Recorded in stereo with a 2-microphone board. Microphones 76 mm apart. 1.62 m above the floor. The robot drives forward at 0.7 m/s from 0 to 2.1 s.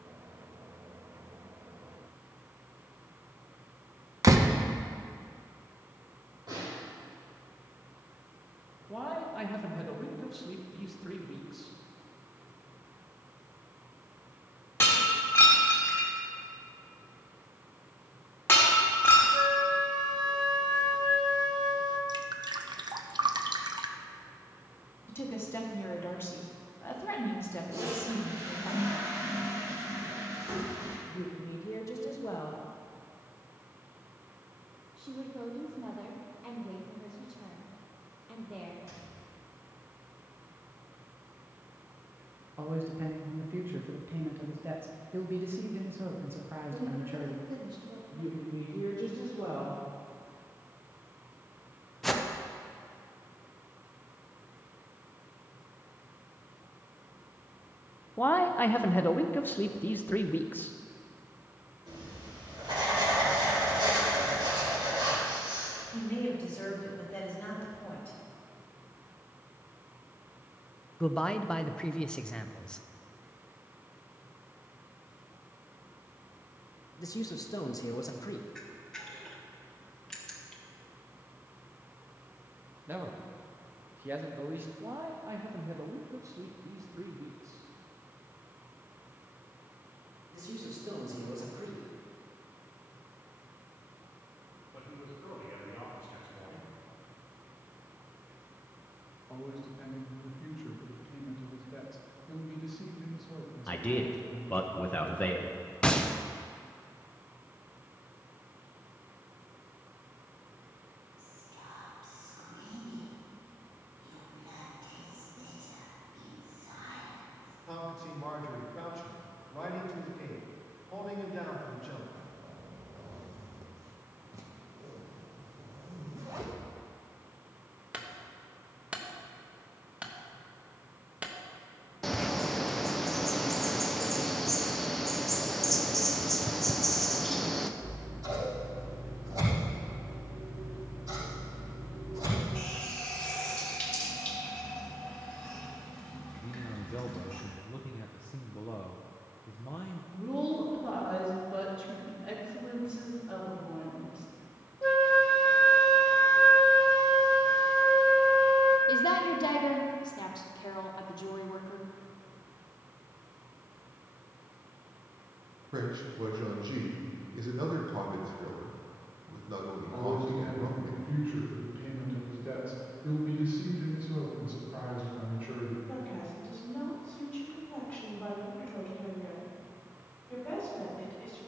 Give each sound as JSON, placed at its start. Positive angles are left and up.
{"t": 4.2, "sound": "a door slam", "side_deg": -45, "distance_m": 0.8}
{"t": 6.5, "sound": "a snare drum", "side_deg": -70, "distance_m": 4.5}
{"t": 8.9, "sound": "a man speaking", "side_deg": 0, "distance_m": 1.7}
{"t": 14.8, "sound": "breaking glass", "side_deg": 30, "distance_m": 1.9}
{"t": 19.3, "sound": "a flute", "side_deg": -70, "distance_m": 1.2}
{"t": 22.1, "sound": "dripping", "side_deg": -70, "distance_m": 0.6}
{"t": 25.1, "sound": "a woman speaking", "side_deg": 30, "distance_m": 1.4}
{"t": 27.7, "sound": "a toilet flushing", "side_deg": -40, "distance_m": 2.5}
{"t": 31.1, "sound": "a woman speaking", "side_deg": 45, "distance_m": 1.4}
{"t": 35.0, "sound": "a woman speaking", "side_deg": -10, "distance_m": 1.0}
{"t": 38.9, "sound": "a squeak", "side_deg": -45, "distance_m": 3.5}
{"t": 42.6, "sound": "a man speaking", "side_deg": -30, "distance_m": 1.0}
{"t": 46.7, "sound": "a woman speaking", "side_deg": -70, "distance_m": 2.0}
{"t": 48.1, "sound": "a woman speaking", "side_deg": -65, "distance_m": 3.0}
{"t": 52.0, "sound": "a whoosh", "side_deg": 5, "distance_m": 0.7}
{"t": 58.2, "sound": "a man speaking", "side_deg": 25, "distance_m": 0.6}
{"t": 61.9, "sound": "writing", "side_deg": -75, "distance_m": 4.0}
{"t": 65.9, "sound": "a woman speaking", "side_deg": 20, "distance_m": 3.0}
{"t": 71.0, "sound": "a man speaking", "side_deg": 10, "distance_m": 0.5}
{"t": 77.0, "sound": "a man speaking", "side_deg": 50, "distance_m": 0.8}
{"t": 78.5, "sound": "a camera shutter", "side_deg": 10, "distance_m": 1.3}
{"t": 82.9, "sound": "a man speaking", "side_deg": -30, "distance_m": 1.2}
{"t": 84.8, "sound": "a man speaking", "side_deg": -45, "distance_m": 0.6}
{"t": 90.3, "sound": "a man speaking", "side_deg": -55, "distance_m": 3.0}
{"t": 94.7, "sound": "a man speaking", "side_deg": -35, "distance_m": 3.0}
{"t": 99.3, "sound": "a man speaking", "side_deg": 0, "distance_m": 2.0}
{"t": 103.7, "sound": "a man speaking", "side_deg": 20, "distance_m": 0.7}
{"t": 105.8, "sound": "a gunshot", "side_deg": 10, "distance_m": 0.6}
{"t": 111.2, "sound": "whispering", "side_deg": -70, "distance_m": 4.0}
{"t": 117.7, "sound": "a man speaking", "side_deg": 0, "distance_m": 3.5}
{"t": 122.1, "sound": "a zipper", "side_deg": -40, "distance_m": 1.3}
{"t": 127.9, "sound": "a clunk", "side_deg": -15, "distance_m": 1.1}
{"t": 132.0, "sound": "a bird", "side_deg": 5, "distance_m": 0.6}
{"t": 137.8, "sound": "scissors", "side_deg": -55, "distance_m": 4.5}
{"t": 142.6, "sound": "a running tap", "side_deg": 15, "distance_m": 2.5}
{"t": 146.4, "sound": "a man speaking", "side_deg": 25, "distance_m": 0.6}
{"t": 150.1, "sound": "a woman speaking", "side_deg": -15, "distance_m": 2.5}
{"t": 154.8, "sound": "a flute", "side_deg": 15, "distance_m": 1.5}
{"t": 158.9, "sound": "a woman speaking", "side_deg": 70, "distance_m": 1.0}
{"t": 165.7, "sound": "a man speaking", "side_deg": -70, "distance_m": 1.6}
{"t": 169.9, "sound": "a man speaking", "side_deg": -20, "distance_m": 4.0}
{"t": 175.9, "sound": "a woman speaking", "side_deg": 15, "distance_m": 4.0}